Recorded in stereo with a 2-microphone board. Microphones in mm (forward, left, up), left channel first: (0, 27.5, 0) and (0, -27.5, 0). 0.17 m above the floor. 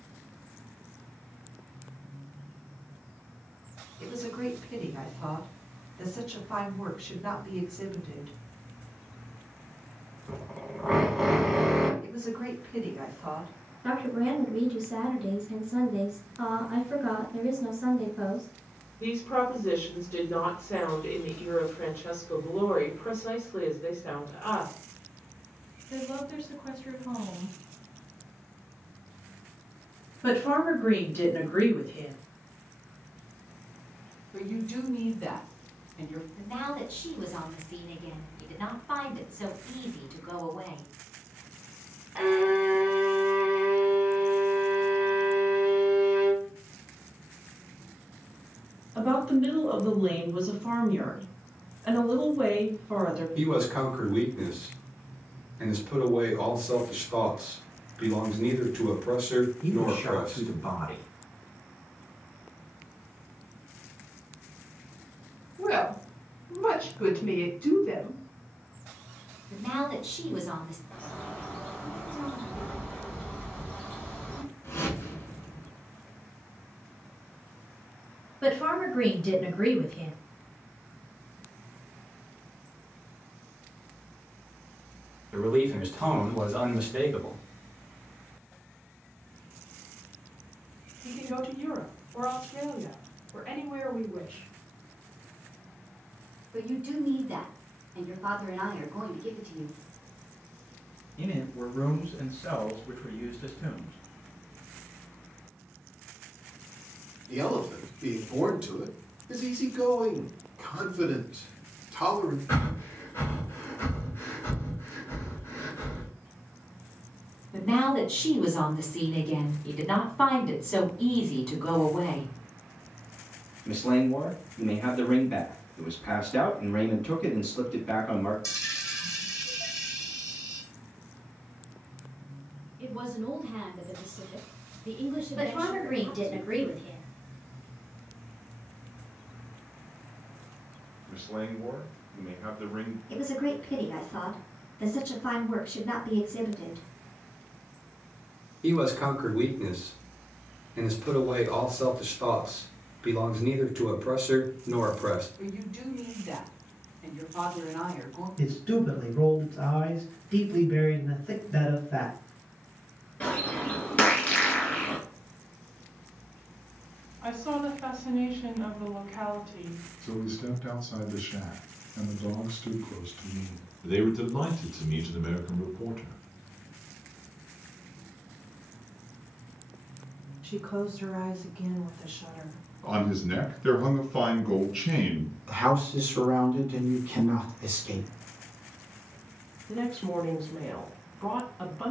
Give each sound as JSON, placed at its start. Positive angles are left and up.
{"t": 4.0, "sound": "a woman speaking", "side_deg": 0, "distance_m": 1.6}
{"t": 10.3, "sound": "a drill", "side_deg": -5, "distance_m": 0.5}
{"t": 12.0, "sound": "a woman speaking", "side_deg": -20, "distance_m": 1.6}
{"t": 13.8, "sound": "a woman speaking", "side_deg": -10, "distance_m": 1.4}
{"t": 19.0, "sound": "a woman speaking", "side_deg": 45, "distance_m": 1.5}
{"t": 25.9, "sound": "a woman speaking", "side_deg": 20, "distance_m": 1.9}
{"t": 30.2, "sound": "a woman speaking", "side_deg": 45, "distance_m": 1.6}
{"t": 34.3, "sound": "a woman speaking", "side_deg": 20, "distance_m": 2.0}
{"t": 36.4, "sound": "a woman speaking", "side_deg": 25, "distance_m": 1.3}
{"t": 42.1, "sound": "a violin", "side_deg": -25, "distance_m": 1.0}
{"t": 49.0, "sound": "a woman speaking", "side_deg": -20, "distance_m": 1.3}
{"t": 53.4, "sound": "a man speaking", "side_deg": -15, "distance_m": 1.6}
{"t": 59.6, "sound": "a man speaking", "side_deg": 50, "distance_m": 1.7}
{"t": 65.6, "sound": "a woman speaking", "side_deg": 25, "distance_m": 1.3}
{"t": 69.5, "sound": "a woman speaking", "side_deg": -10, "distance_m": 1.3}
{"t": 70.9, "sound": "a bird", "side_deg": 30, "distance_m": 1.3}
{"t": 74.6, "sound": "a whoosh", "side_deg": 60, "distance_m": 0.7}
{"t": 78.4, "sound": "a woman speaking", "side_deg": 15, "distance_m": 1.9}
{"t": 85.3, "sound": "a man speaking", "side_deg": -20, "distance_m": 1.1}
{"t": 91.0, "sound": "a woman speaking", "side_deg": 20, "distance_m": 1.2}
{"t": 96.5, "sound": "a woman speaking", "side_deg": -20, "distance_m": 1.5}
{"t": 101.2, "sound": "a man speaking", "side_deg": 50, "distance_m": 1.8}
{"t": 107.3, "sound": "a man speaking", "side_deg": -20, "distance_m": 1.3}
{"t": 112.5, "sound": "breathing", "side_deg": 45, "distance_m": 1.4}
{"t": 117.5, "sound": "a woman speaking", "side_deg": 10, "distance_m": 1.1}
{"t": 123.7, "sound": "a man speaking", "side_deg": 25, "distance_m": 1.5}
{"t": 128.4, "sound": "a dropped coin", "side_deg": 80, "distance_m": 1.4}
{"t": 132.8, "sound": "a woman speaking", "side_deg": -20, "distance_m": 1.4}
{"t": 135.4, "sound": "a woman speaking", "side_deg": 0, "distance_m": 1.3}
{"t": 141.1, "sound": "a man speaking", "side_deg": -35, "distance_m": 1.7}
{"t": 143.1, "sound": "a woman speaking", "side_deg": 30, "distance_m": 1.8}
{"t": 148.6, "sound": "a man speaking", "side_deg": -10, "distance_m": 1.2}
{"t": 155.4, "sound": "a woman speaking", "side_deg": -15, "distance_m": 1.6}
{"t": 158.4, "sound": "a man speaking", "side_deg": 10, "distance_m": 1.9}
{"t": 163.2, "sound": "a bird", "side_deg": 30, "distance_m": 1.0}
{"t": 167.2, "sound": "a woman speaking", "side_deg": -25, "distance_m": 1.8}
{"t": 170.0, "sound": "a man speaking", "side_deg": 15, "distance_m": 1.4}
{"t": 173.8, "sound": "a man speaking", "side_deg": -10, "distance_m": 1.3}
{"t": 180.4, "sound": "a woman speaking", "side_deg": -20, "distance_m": 1.0}
{"t": 182.8, "sound": "a man speaking", "side_deg": -10, "distance_m": 1.5}
{"t": 185.5, "sound": "a man speaking", "side_deg": -35, "distance_m": 1.2}
{"t": 189.7, "sound": "a woman speaking", "side_deg": 10, "distance_m": 1.0}